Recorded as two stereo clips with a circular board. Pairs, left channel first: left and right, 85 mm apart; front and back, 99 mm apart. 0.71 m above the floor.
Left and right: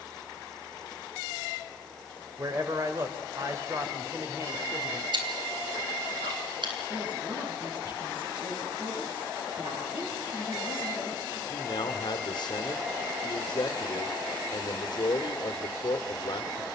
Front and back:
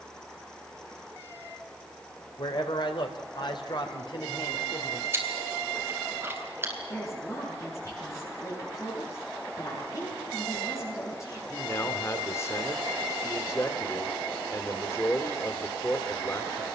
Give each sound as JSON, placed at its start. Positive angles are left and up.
{"t": 2.4, "sound": "a man speaking", "azimuth_deg": -35, "distance_m": 3.0}
{"t": 5.1, "sound": "chewing", "azimuth_deg": -115, "distance_m": 3.5}
{"t": 6.9, "sound": "a woman speaking", "azimuth_deg": -60, "distance_m": 9.5}
{"t": 11.5, "sound": "a man speaking", "azimuth_deg": 60, "distance_m": 1.7}